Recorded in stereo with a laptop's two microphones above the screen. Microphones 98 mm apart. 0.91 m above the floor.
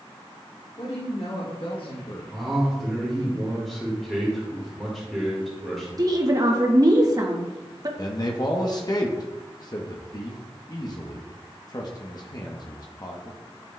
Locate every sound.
0.8 s a woman speaking: 55° left (ahead or behind), 2.5 m; by 3.3 s 35° right (ahead or behind), 1.2 m
2.3 s a man speaking: centre (ahead or behind), 1.4 m
6.0 s a woman speaking: 35° right (ahead or behind), 1.0 m
8.0 s a man speaking: 40° left (ahead or behind), 0.8 m